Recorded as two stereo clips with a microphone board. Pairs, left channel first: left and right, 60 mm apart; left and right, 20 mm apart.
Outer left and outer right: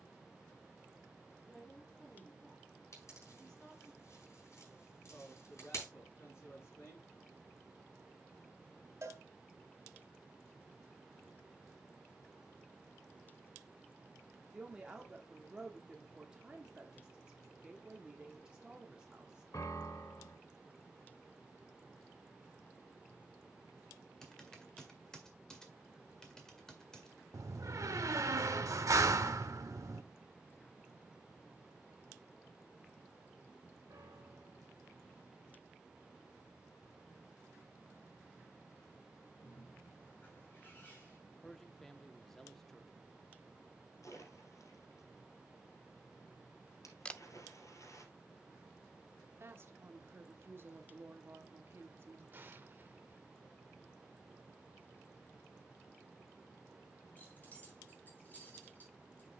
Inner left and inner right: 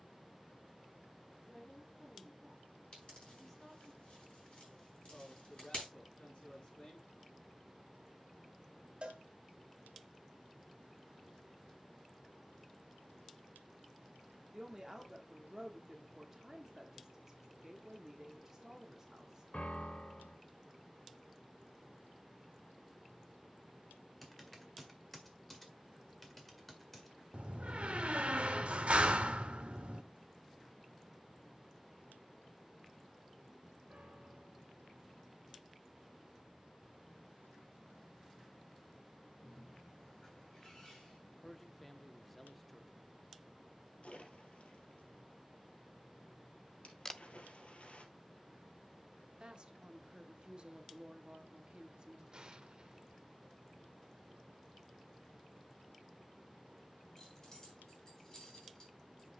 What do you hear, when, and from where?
1.5 s a woman speaking: 10° left (ahead or behind), 4.5 m
2.9 s a pop: 55° left (ahead or behind), 6.5 m
5.1 s a man speaking: 45° left (ahead or behind), 6 m
9.0 s a cowbell: 55° right (ahead or behind), 1.4 m
14.5 s a woman speaking: 15° right (ahead or behind), 1.2 m
19.5 s a piano: 65° left (ahead or behind), 1.0 m
24.2 s typing on a keyboard: 10° left (ahead or behind), 1.8 m
27.3 s a door slam: 65° right (ahead or behind), 1.0 m
33.9 s a piano: 65° right (ahead or behind), 3 m
39.4 s a bird: 30° left (ahead or behind), 3.5 m
41.4 s a man speaking: 5° left (ahead or behind), 0.6 m
44.0 s a splash: 60° left (ahead or behind), 2.0 m
47.0 s a camera shutter: 20° left (ahead or behind), 0.6 m
49.4 s a woman speaking: 40° right (ahead or behind), 1.2 m
52.3 s an explosion: 35° right (ahead or behind), 1.0 m
57.2 s keys jangling: 30° left (ahead or behind), 3.5 m